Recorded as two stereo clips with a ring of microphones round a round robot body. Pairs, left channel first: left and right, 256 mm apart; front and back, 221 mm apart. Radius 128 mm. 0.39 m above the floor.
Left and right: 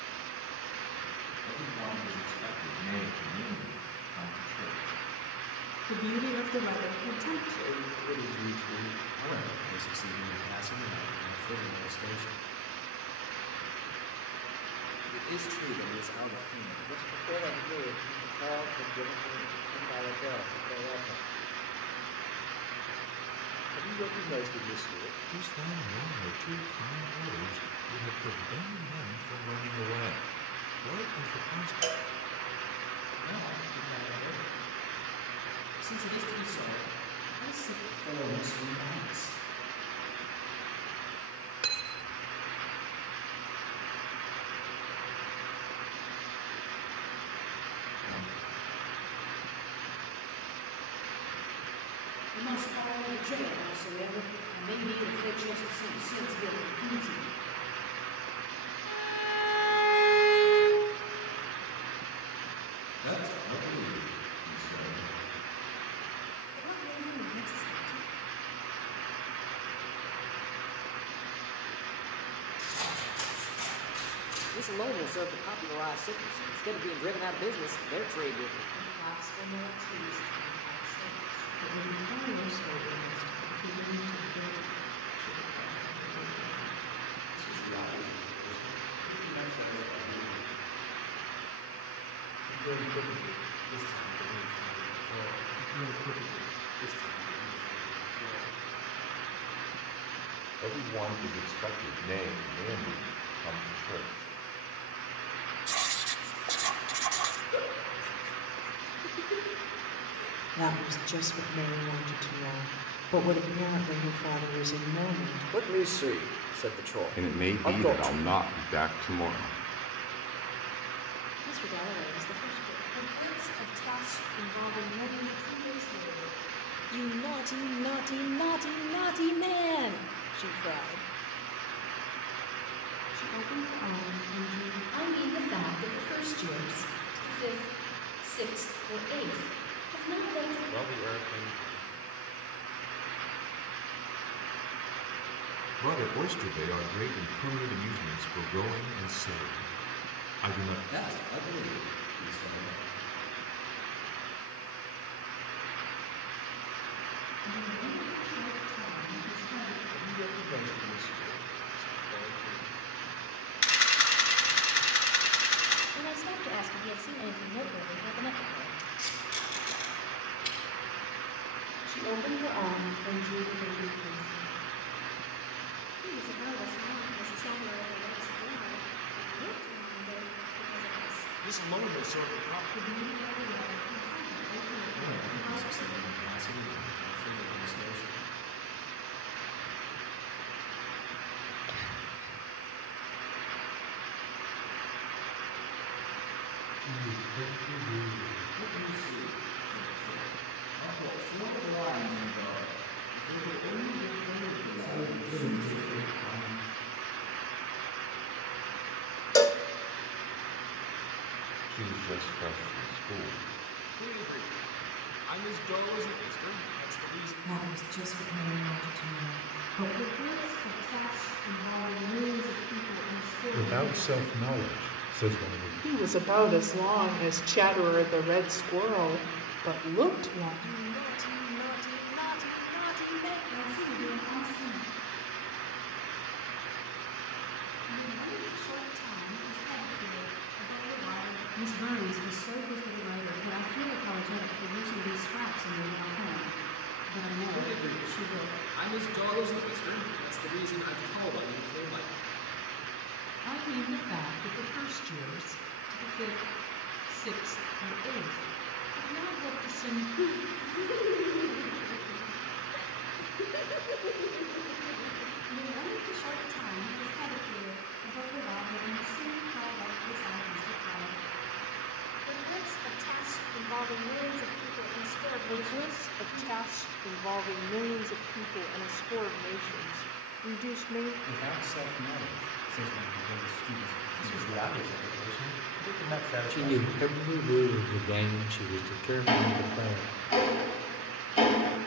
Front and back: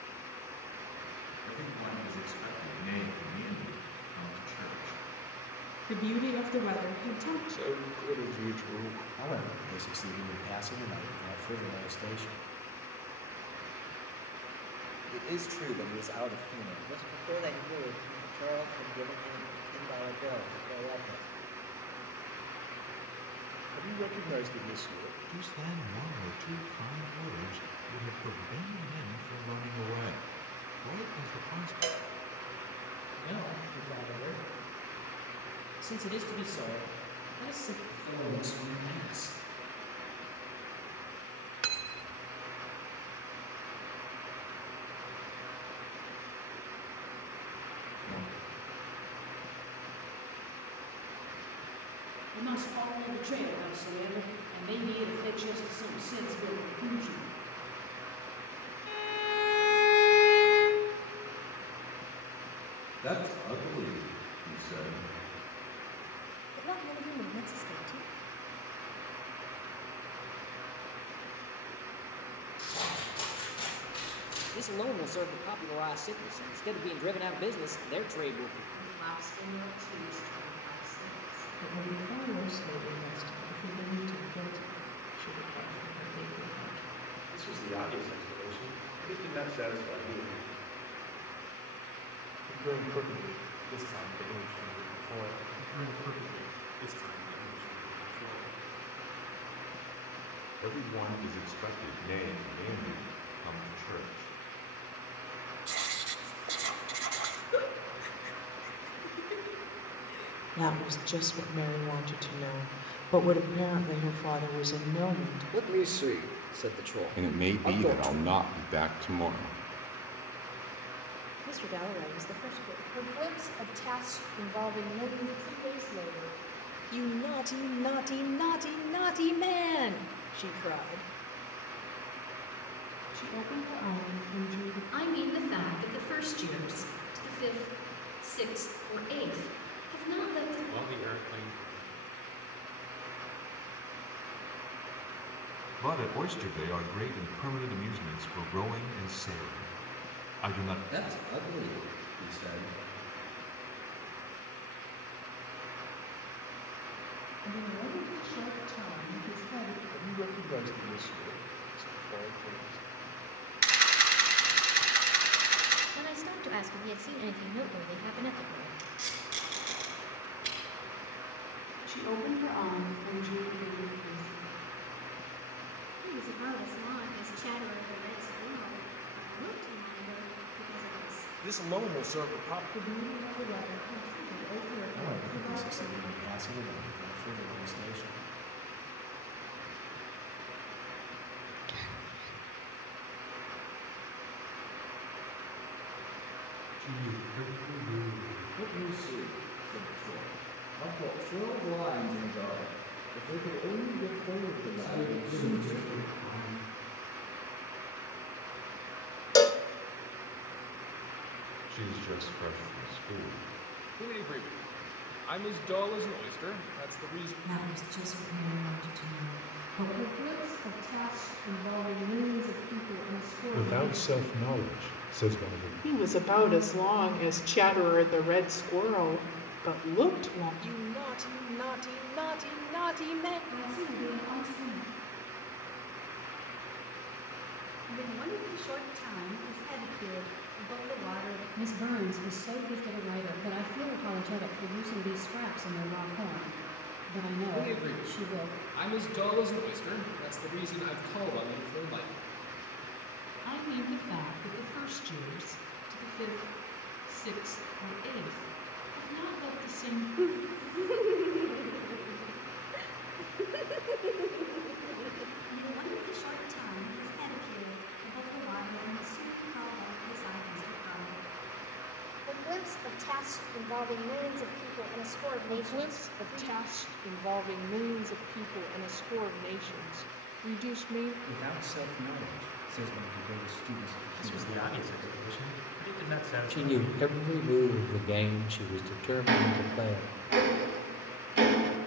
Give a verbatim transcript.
Everyone was expected May community to come to church. The beauty of the weather had tempted her. Good as usual. However, they succeeded in passing the night without further molestation. It is true that he was out of humor. Just before they could leave, Uncle Charles had given him a ten dollar bill for farewell present. Have you recognized it, monsieur? Just then, one or two kind letters would have prevented him from running away. Bright as the prospect. Well, replied Edward, since it is to be so, let us sit before Monsieur Max. We must follow the trail, howsoever, and may need to fetch us to some sensible conclusion. That's ugly, he said. But not really human, Missus Stapleton. This alone will serve to popularize Sypris. Instead of being driven out of business, their trade will be. And the lobster roll cheese, twenty-five cents. It would be far worse Lady Augusta if he believed him guilty. She depart from her aching heart. This was the obvious explanation. What if you're not satisfied here? He grinned crookedly. This time the Englishman wouldn't foil. He grinned crookedly. This time the Englishman wouldn't foil. Everyone is expected, nay, commanded, to come to church. That was just what Mary wanted to know, but what apparently her father was in no mood. Let me see, said the troll. And it may be that I'll not be back tomorrow. Mister Dalloway was the first clue. A glimpse of tasks involving men with some day's labor. You naughty, naughty, naughty, naughty man, she cried. She opened her arms and drew the... I mean the fact that the first years, to the fifth, sixth, or eighth, have not let the... While the airplanes were moving. But at Oyster Bay, our great and permanent amusements were rowing and sailing. I do not... That's ugly, he said. And in a wonderfully short time, his head... Have you recognized it, monsieur? Mister Fogg blinked his eye. When I stopped to ask if he had seen anything noteworthy happen up the road. She opened her arms and drew the baby closer. He was about as long as Chatterer the Red Squirrel, but looked longer because of us. This alone will serve to pop. The beauty of the weather had tempted old Philip. However, they succeeded in passing the night without further molestation. Let me see, said the troll. I've got twelve lions in guard. If they could only get hold of the lions as soon as they could. She's just fresh from school. Believe me, I'm as dull as an oyster. That's the reason. That was just what Mary wanted to know. But a glimpse of tasks involving millions of people and stories. Without self-knowledge, says one of them. He was about as long as Chatterer the Red Squirrel, but looked long. You naughty, naughty, naughty, naughty man. I'd sooner be an honest woman. And in a wonderfully short time, his head appeared above the water. Miss Burns is so gifted a writer that I feel apologetic for using these scraps in their raw form. But I know we agree. She will. I'm as dull as an oyster. That's the reason I've called on you for enlightenment. I mean the fact that the first years, to the fifth, sixth, or eighth, have not led to some... And in a wonderfully short time, his head appeared above the water, and he soon crawled up beside Mister Carter. A glimpse of tasks involving millions of people and a score of nations. A glimpse of tasks involving millions of people and a score of nations reduced many... Without self-knowledge, says one of the greatest students of the This was the obvious explanation, but it did not satisfy. She knew every move of the game. She was determined to play it.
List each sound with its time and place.
1.4 s a man speaking: 10° left, 5.5 m
5.9 s a woman speaking: 40° left, 3 m
7.5 s a man speaking: 85° left, 1.5 m
9.2 s a man speaking: 60° left, 2 m
15.1 s a man speaking: 105° left, 1.9 m
16.9 s a man speaking: 155° left, 1.3 m
23.7 s a man speaking: 160° left, 1.1 m
25.3 s a man speaking: 135° right, 1.1 m
31.8 s a cowbell: 155° right, 1.0 m
33.2 s a man speaking: 55° left, 5 m
37.9 s a man speaking: 10° left, 7.5 m
41.6 s cutlery clinking: 160° right, 0.6 m
48.1 s knocking: 45° left, 5.5 m
52.3 s a woman speaking: 150° left, 6 m
58.9 s a violin: 25° left, 1.2 m
63.0 s a man speaking: 80° left, 5.5 m
66.6 s a woman speaking: 50° left, 2 m
72.6 s scissors: 65° left, 8 m
74.5 s a man speaking: 15° left, 0.8 m
78.7 s a woman speaking: 160° left, 5 m
81.6 s a woman speaking: 50° left, 3.5 m
87.3 s a man speaking: 95° left, 9 m
92.5 s a man speaking: 110° left, 2 m
95.6 s a man speaking: 175° right, 4 m
100.6 s a man speaking: 5° left, 1.3 m
105.7 s writing: 135° right, 0.7 m
107.5 s a giggle: 30° left, 1.6 m
110.6 s a woman speaking: 50° left, 1.3 m
115.5 s a man speaking: 165° right, 1.0 m
117.2 s a man speaking: 170° left, 0.8 m
121.5 s a woman speaking: 115° left, 1.3 m
122.9 s a woman speaking: 110° left, 2.5 m
125.4 s a woman speaking: 100° left, 5.5 m
126.9 s a woman speaking: 35° left, 0.9 m
133.1 s a woman speaking: 50° left, 3 m
134.9 s a woman speaking: 20° left, 5 m
140.7 s a man speaking: 170° left, 1.6 m
145.8 s a man speaking: 90° right, 1.0 m
150.9 s a man speaking: 140° left, 5.5 m
157.4 s a woman speaking: 70° left, 7 m
159.9 s a man speaking: 65° left, 2 m
163.6 s a camera shutter: 135° left, 3.5 m
165.9 s a woman speaking: 150° left, 1.7 m
168.8 s tape being pulled: 150° left, 5 m
171.9 s a woman speaking: 10° left, 1.8 m
176.0 s a woman speaking: 155° left, 4 m
181.4 s a man speaking: 105° left, 1.6 m
182.7 s a woman speaking: 60° left, 4.5 m
184.9 s a man speaking: 120° left, 3.5 m
191.5 s whispering: 170° right, 1.5 m
196.8 s a man speaking: 165° left, 2.5 m
198.6 s a man speaking: 70° left, 4.5 m
204.8 s a man speaking: 15° left, 4 m
209.3 s a cowbell: 35° left, 0.5 m
211.7 s a man speaking: 170° right, 1.8 m
214.0 s a man speaking: 80° left, 1.4 m
217.4 s a woman speaking: straight behind, 5 m
220.0 s a woman speaking: 135° left, 3 m
223.5 s a man speaking: 15° right, 1.4 m
225.8 s a woman speaking: 30° right, 1.0 m
230.6 s a woman speaking: 95° left, 1.1 m
233.5 s a woman speaking: 120° left, 4 m
237.9 s a woman speaking: 95° left, 4 m
241.6 s a woman speaking: 120° left, 2.5 m
247.5 s a man speaking: 50° left, 3.5 m
253.4 s a woman speaking: 5° right, 3 m
260.2 s laughter: 105° left, 1.6 m
265.5 s a woman speaking: 5° left, 4.5 m
272.3 s a woman speaking: 110° left, 1.8 m
275.5 s a woman speaking: 160° left, 0.8 m
281.2 s a man speaking: 145° left, 2 m
284.2 s a man speaking: 5° left, 3 m
286.5 s a man speaking: 40° left, 1.2 m
289.3 s ticking: 155° left, 1.5 m